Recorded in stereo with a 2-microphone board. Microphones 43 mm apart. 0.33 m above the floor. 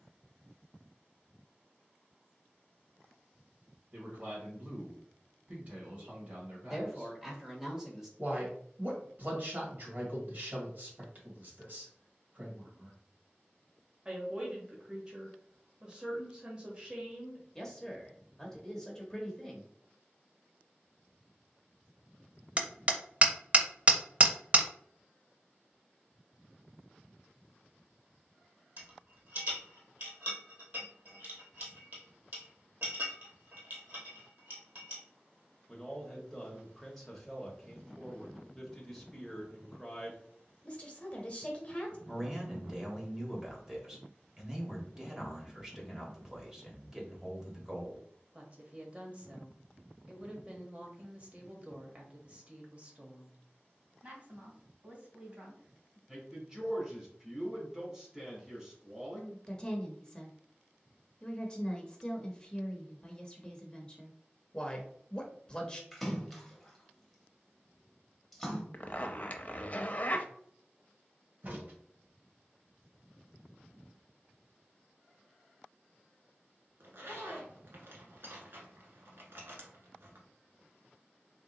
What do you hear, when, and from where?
3.9 s a man speaking: 40° right (ahead or behind), 1.7 m
6.7 s a woman speaking: 10° right (ahead or behind), 0.8 m
8.2 s a man speaking: 50° right (ahead or behind), 1.7 m
14.1 s a woman speaking: 25° right (ahead or behind), 1.1 m
17.6 s a man speaking: 10° left (ahead or behind), 0.9 m
22.6 s hammering: 30° right (ahead or behind), 0.5 m
28.8 s a rattle: 55° right (ahead or behind), 2 m
35.7 s a man speaking: 5° left (ahead or behind), 0.9 m
40.6 s a woman speaking: 30° left (ahead or behind), 1.3 m
42.1 s a man speaking: 15° right (ahead or behind), 1.1 m
48.3 s a woman speaking: 30° right (ahead or behind), 1.1 m
54.0 s a woman speaking: 35° right (ahead or behind), 2 m
56.1 s a man speaking: 15° right (ahead or behind), 1.9 m
59.5 s a woman speaking: 20° left (ahead or behind), 0.8 m
64.5 s a man speaking: 20° left (ahead or behind), 0.8 m
65.9 s a splash: centre (ahead or behind), 0.9 m
68.7 s a zipper: 40° left (ahead or behind), 0.5 m
71.4 s a crack: 45° right (ahead or behind), 1.4 m
76.8 s a zipper: 65° right (ahead or behind), 1.2 m